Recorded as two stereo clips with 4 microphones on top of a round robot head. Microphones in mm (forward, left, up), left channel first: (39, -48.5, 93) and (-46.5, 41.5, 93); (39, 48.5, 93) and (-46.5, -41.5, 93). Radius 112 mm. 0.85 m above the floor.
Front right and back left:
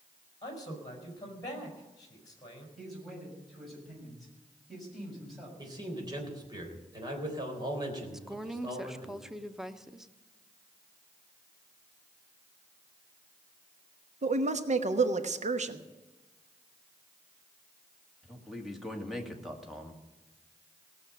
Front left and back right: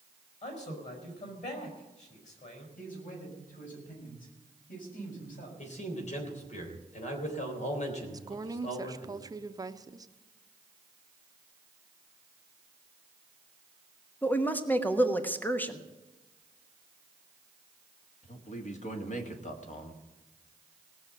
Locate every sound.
0.4 s a man speaking: 15° left, 4.5 m
2.8 s a man speaking: 45° left, 7 m
5.6 s a man speaking: 75° left, 3.5 m
8.1 s a woman speaking: 145° right, 1.0 m
14.2 s a woman speaking: 120° left, 1.2 m
18.2 s a man speaking: 45° left, 2.5 m